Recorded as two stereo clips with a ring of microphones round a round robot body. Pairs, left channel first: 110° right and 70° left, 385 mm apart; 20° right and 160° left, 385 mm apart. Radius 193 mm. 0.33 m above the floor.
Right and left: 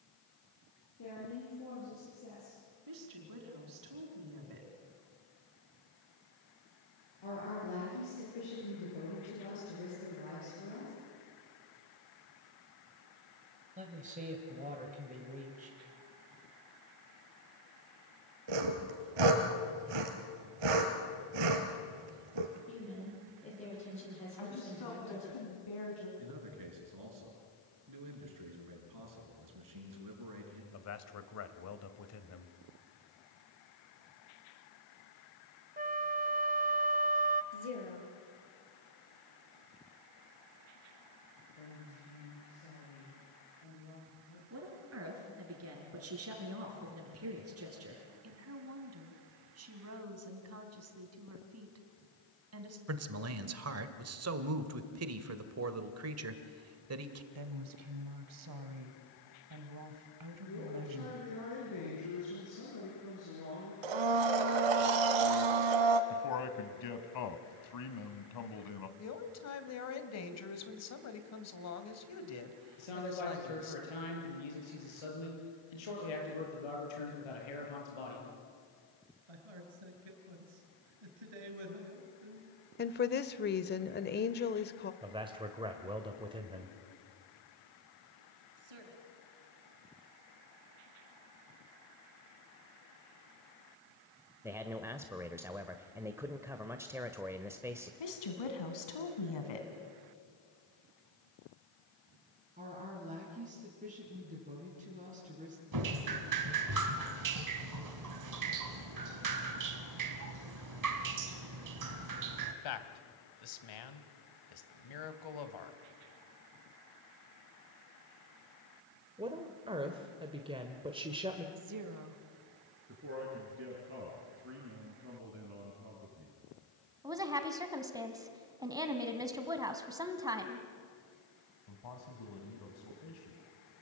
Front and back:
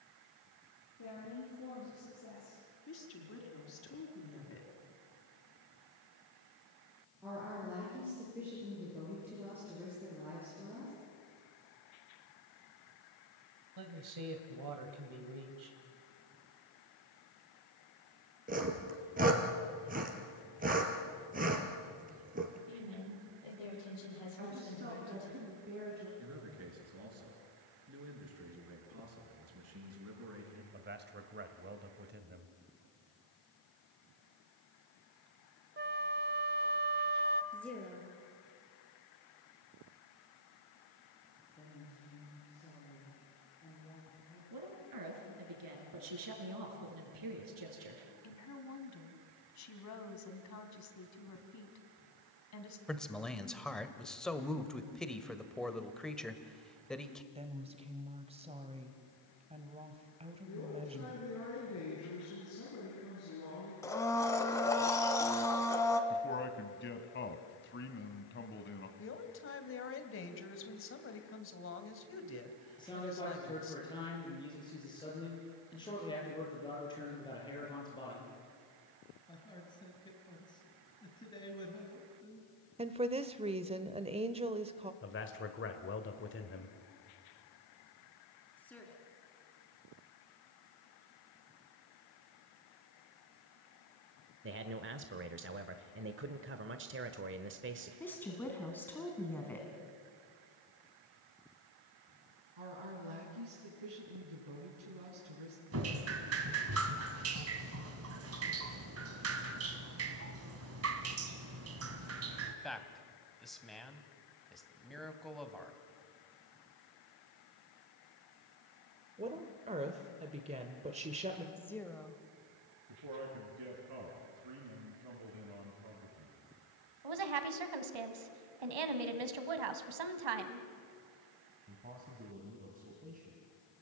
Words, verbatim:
Varying forms of success. mister Woodhouse told me of it. Are our life sufficiently devoted to us to risk their lives for us? Let me see if water can be reached. Even if their attention has I just just been felt directed to that. the barricade. In other cases, also, new industries are made possible as machines liberated. A vast regret welled up within them. Zero. Seventeen, sorry. eleven. What on earth? I began, but she shut me off with an imperious gesture. In her wonder, she rose unconsciously to her feet, and as Prince Milan's heart was so moved with pity for the poor little creature that he... Ms. Kenmore, sorry. I lost both of The only time we are in danger is when somebody comes along. Before I could get up, three men tumbled in. The only time they are in danger is when somebody comes along as you did. It sounds like it's heard for a time, the music ceases suddenly, and shortly afterward the guard returns without a hair upon his body. My heart sank at once, but today when I... And for this reason, an angel is called... A vast regret welled up within them. Certain. They had no aspirators, however, and they couldn't cover much territory in this space. mister Woodhouse told me of it. Are our lackeys sufficiently devoted to us to risk their In fact, this man is the miracle of art. What on earth? I began, but she shut me. Zero. Before I could get up, three men tumbled in on top of me. It was a happy circumstance, and animated Mister Woodhouse for some time. The possibility of sortation.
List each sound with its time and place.
1.0 s a woman speaking: 65° right, 8.5 m
2.9 s a woman speaking: 35° left, 4.5 m
7.2 s a woman speaking: 120° right, 9 m
13.8 s a man speaking: 135° left, 2 m
18.5 s sawing: 90° left, 2.5 m
22.7 s a woman speaking: 40° right, 10 m
24.4 s a woman speaking: 140° right, 4 m
26.2 s a man speaking: 105° left, 5.5 m
30.7 s a man speaking: 145° right, 1.8 m
35.8 s a flute: 120° left, 0.7 m
37.5 s a woman speaking: 110° right, 5 m
41.5 s a woman speaking: 100° right, 9 m
44.5 s a woman speaking: 120° left, 5.5 m
48.2 s a woman speaking: 20° left, 3 m
52.9 s a man speaking: 65° left, 1.6 m
57.3 s a woman speaking: 85° left, 2.5 m
60.5 s a man speaking: 75° right, 6.5 m
63.8 s a blender: 60° left, 1.7 m
66.1 s a man speaking: 80° right, 2 m
69.0 s a man speaking: 75° right, 2 m
72.8 s a man speaking: 100° right, 7.5 m
79.3 s a man speaking: 55° left, 4.5 m
82.8 s a woman speaking: 145° right, 1.0 m
85.0 s a man speaking: straight ahead, 1.6 m
88.6 s a woman speaking: 65° left, 4 m
94.4 s a man speaking: 145° left, 1.0 m
98.0 s a woman speaking: 105° right, 3 m
102.6 s a woman speaking: 135° left, 5 m
105.7 s dripping: 105° left, 1.9 m
112.6 s a man speaking: 110° right, 2 m
119.2 s a woman speaking: 120° left, 1.5 m
121.6 s a woman speaking: 60° left, 1.4 m
122.9 s a man speaking: 125° left, 5 m
127.0 s a woman speaking: 150° left, 2 m
131.7 s a man speaking: 135° right, 3 m